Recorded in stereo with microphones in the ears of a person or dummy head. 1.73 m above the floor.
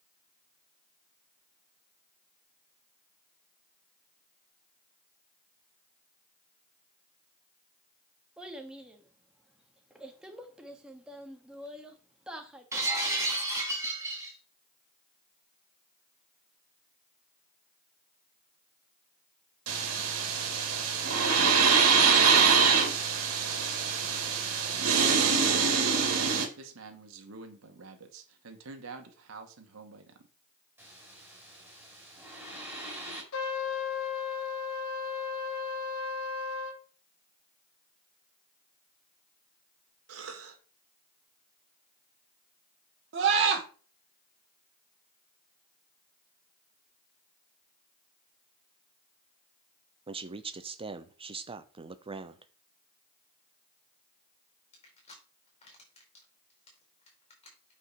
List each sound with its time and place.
8.4 s a child speaking: 5° right (ahead or behind), 1.8 m
12.7 s breaking glass: 15° right (ahead or behind), 3 m
19.7 s breathing: 80° right, 2.5 m
26.6 s a man speaking: 85° right, 2.0 m
30.8 s breathing: 10° right (ahead or behind), 4.5 m
33.3 s a trumpet: 85° left, 1.7 m
40.1 s a cough: 80° right, 2.5 m
43.1 s a scream: 60° right (ahead or behind), 1.8 m
50.1 s a man speaking: 30° right (ahead or behind), 0.9 m
54.7 s crushing: 35° left (ahead or behind), 4.5 m